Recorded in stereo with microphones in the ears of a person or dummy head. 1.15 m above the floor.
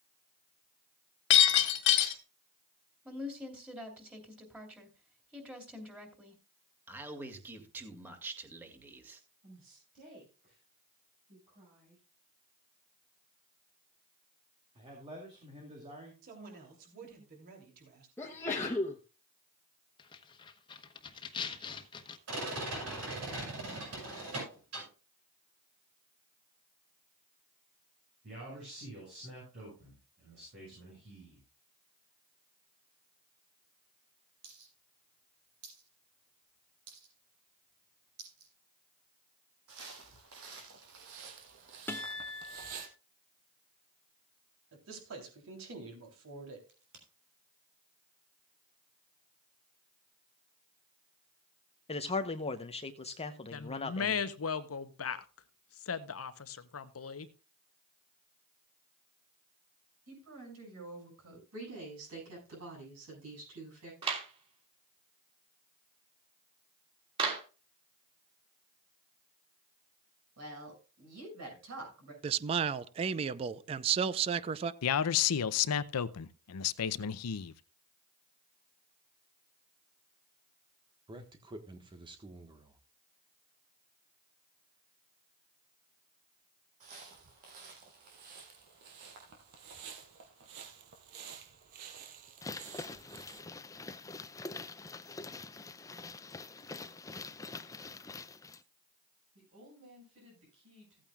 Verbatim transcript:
When Lucien stood up to take his departure, he addressed him directly. I always give too much to ladies. A mistake, he cried. I have letters from him desiring... Someone else would have been ready to ask... The outer seal snapped open, and the spaceman heaved. At this place, we continued about four days. It is hardly more than a shapeless scaffolding then run up. May and... as well go back, said the officer grumpily. Keep her under your overcoat. Three days they kept the bodies of these two fair... Well, you'd better talk. This mild, amiable, and self-sacrifice... The outer seal snapped open, and the spaceman heaved. Correct equipment for the schoolgirl.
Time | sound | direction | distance
1.3 | breaking glass | 60° left (ahead or behind) | 1.6 m
3.0 | a woman speaking | 10° right (ahead or behind) | 3 m
6.9 | a man speaking | 15° right (ahead or behind) | 2 m
9.4 | a woman speaking | 40° right (ahead or behind) | 6 m
14.8 | a man speaking | 30° right (ahead or behind) | 2.5 m
16.2 | a woman speaking | 55° right (ahead or behind) | 3 m
18.2 | a sneeze | 10° left (ahead or behind) | 1.1 m
20.0 | tearing paper | 20° left (ahead or behind) | 1.1 m
22.3 | a rattle | 85° right | 7.5 m
28.2 | a man speaking | 50° right (ahead or behind) | 7 m
34.4 | a dropped coin | 75° right (ahead or behind) | 5.5 m
39.7 | footsteps | 75° right (ahead or behind) | 4.5 m
41.9 | a guitar | 5° left (ahead or behind) | 0.8 m
44.7 | a man speaking | 75° right (ahead or behind) | 3.5 m
46.7 | a crack | 50° right (ahead or behind) | 3.5 m
51.9 | a man speaking | 25° left (ahead or behind) | 0.9 m
53.5 | a woman speaking | 65° left (ahead or behind) | 0.8 m
60.1 | a woman speaking | 80° right | 7 m
61.5 | a woman speaking | 75° right (ahead or behind) | 8 m
64.0 | a clap | 35° right (ahead or behind) | 3.5 m
70.4 | a woman speaking | 85° right | 6.5 m
72.2 | a man speaking | 35° right (ahead or behind) | 0.6 m
74.8 | a man speaking | 70° left (ahead or behind) | 0.6 m
81.1 | a man speaking | 25° right (ahead or behind) | 1.3 m
86.8 | footsteps | 40° right (ahead or behind) | 3 m
92.4 | a rattle | 15° left (ahead or behind) | 0.5 m
99.3 | a woman speaking | 65° right (ahead or behind) | 7 m